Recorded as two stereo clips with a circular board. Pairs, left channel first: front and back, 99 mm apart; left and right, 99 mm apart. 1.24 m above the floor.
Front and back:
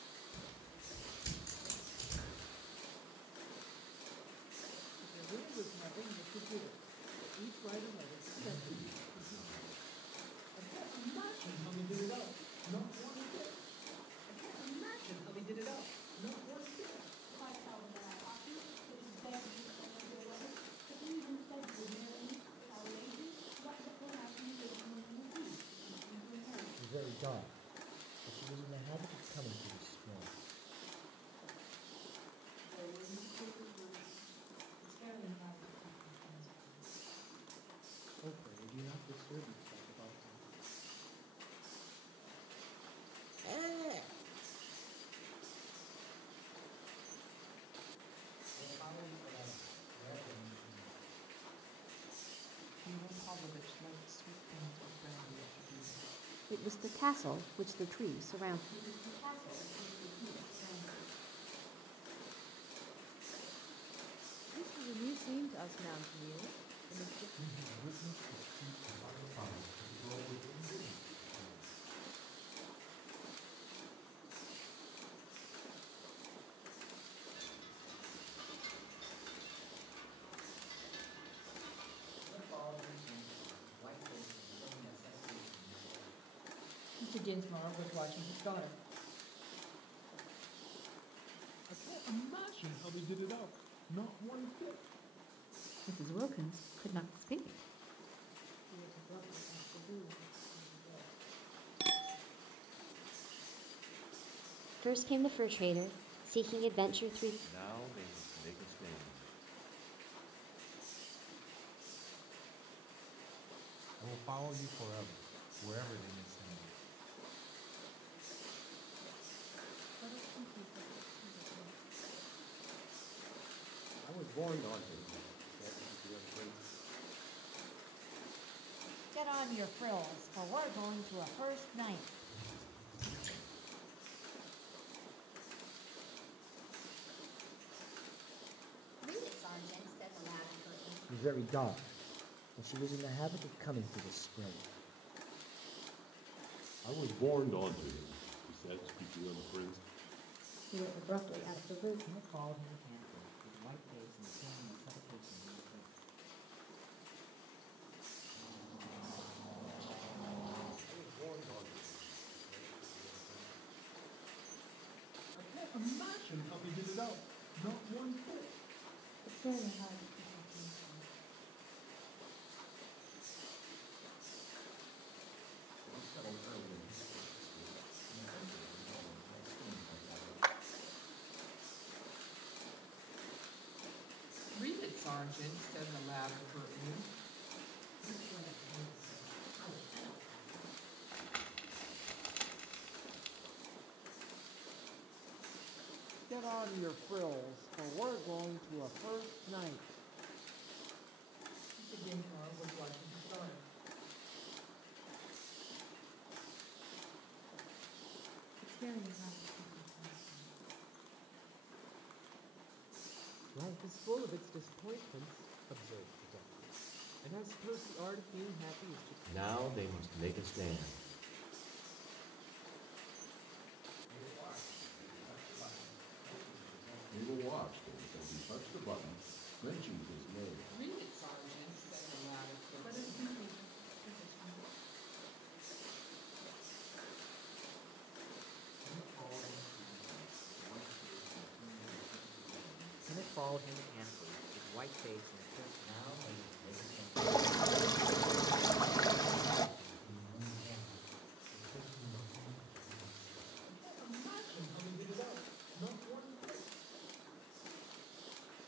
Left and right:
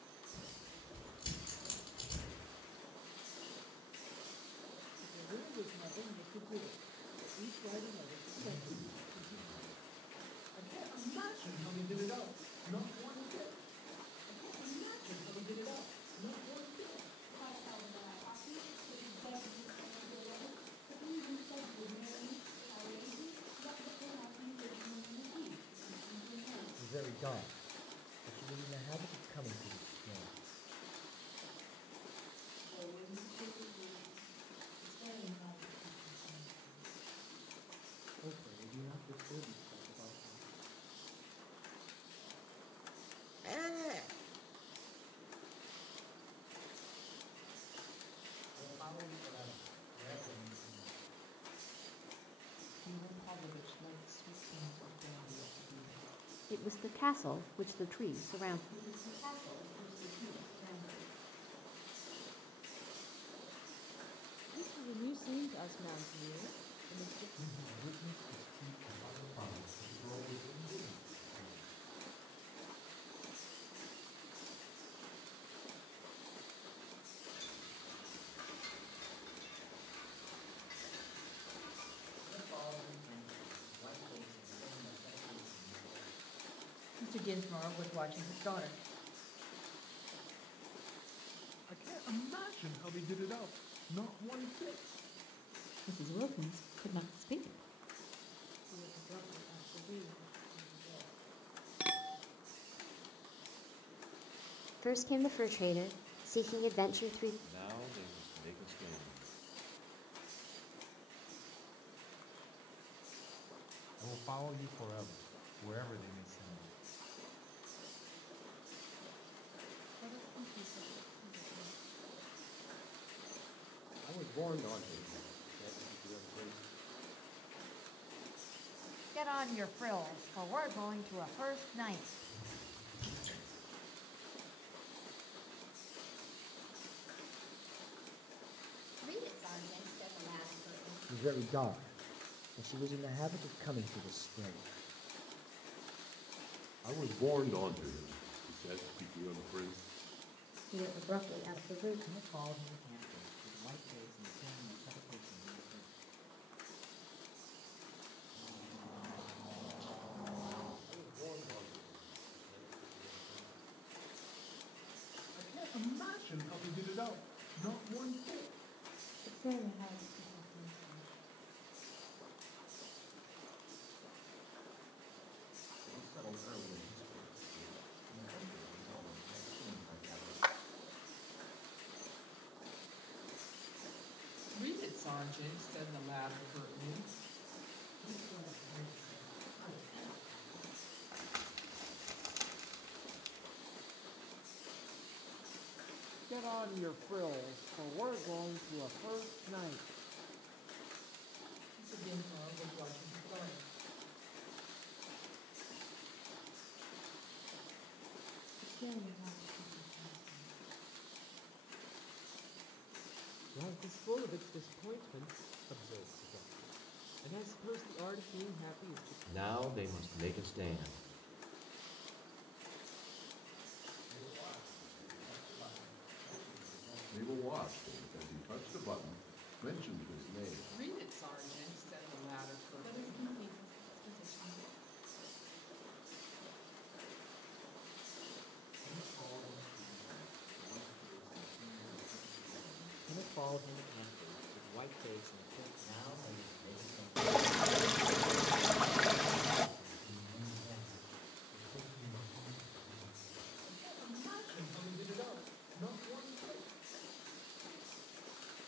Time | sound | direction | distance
0.3 | tearing paper | 50° left | 4.5 m
5.0 | a woman speaking | 70° right | 1.2 m
8.4 | a man speaking | 40° left | 8.5 m
10.5 | a man speaking | straight ahead | 4.5 m
14.3 | a man speaking | 80° left | 3.5 m
17.3 | a woman speaking | 40° left | 8.5 m
24.0 | a woman speaking | 55° left | 2.5 m
26.8 | a man speaking | 160° left | 0.6 m
32.7 | a woman speaking | 45° left | 8.5 m
34.8 | a woman speaking | 45° left | 8.5 m
38.2 | a man speaking | 95° right | 1.1 m
43.4 | a squeak | 170° right | 0.6 m
48.6 | a man speaking | 20° right | 4.5 m
52.9 | a woman speaking | 90° left | 1.7 m
56.5 | a woman speaking | 145° left | 0.6 m
58.7 | a woman speaking | 35° left | 5 m
64.5 | a woman speaking | 75° left | 0.7 m
67.4 | a man speaking | 130° left | 0.7 m
68.9 | a man speaking | 45° left | 7 m
70.5 | a man speaking | 20° right | 4.5 m
77.3 | a chime | 25° left | 4 m
82.2 | a man speaking | 35° left | 5.5 m
87.0 | a woman speaking | 10° left | 1.6 m
91.7 | a man speaking | 20° left | 0.8 m
95.9 | a woman speaking | 70° left | 0.7 m
98.7 | a woman speaking | 25° left | 1.2 m
101.8 | a clink | 165° right | 0.5 m
104.8 | a woman speaking | 145° left | 0.5 m
107.4 | a man speaking | 70° right | 1.1 m
114.0 | a man speaking | 135° left | 0.9 m
120.0 | a woman speaking | 125° right | 1.5 m
124.0 | a man speaking | 45° left | 1.1 m
129.2 | a woman speaking | 170° right | 0.8 m
132.2 | a crack | 60° left | 7 m
139.0 | a woman speaking | 55° right | 3 m
141.1 | a man speaking | 50° right | 0.7 m
146.8 | a man speaking | 25° right | 1.0 m
150.7 | a woman speaking | 45° right | 1.7 m
152.1 | a man speaking | 145° right | 1.2 m
158.3 | footsteps | 40° left | 2.5 m
160.8 | a man speaking | 110° right | 1.8 m
165.3 | a man speaking | 25° left | 2 m
169.3 | a woman speaking | 45° left | 1.6 m
175.8 | a man speaking | 25° right | 2.0 m
180.4 | a clap | 130° right | 1.0 m
184.5 | a woman speaking | 75° right | 3 m
188.0 | a man speaking | 70° left | 7 m
191.1 | crumpling | 70° right | 1.2 m
196.3 | a woman speaking | 135° right | 0.6 m
201.8 | a woman speaking | 65° right | 3 m
208.6 | a woman speaking | 90° left | 2 m
213.6 | a man speaking | 120° left | 0.6 m
219.3 | a man speaking | 120° right | 1.2 m
224.1 | a man speaking | 40° left | 6 m
227.1 | a man speaking | 10° left | 2 m
230.7 | a woman speaking | 5° right | 2.5 m
232.8 | a woman speaking | 70° left | 2.5 m
238.8 | a man speaking | 65° left | 7.5 m
243.1 | a man speaking | 105° left | 0.8 m
245.8 | a man speaking | 35° left | 3.5 m
247.2 | dripping | straight ahead | 0.6 m
249.8 | a man speaking | 25° right | 4 m
253.6 | a man speaking | 45° right | 5.5 m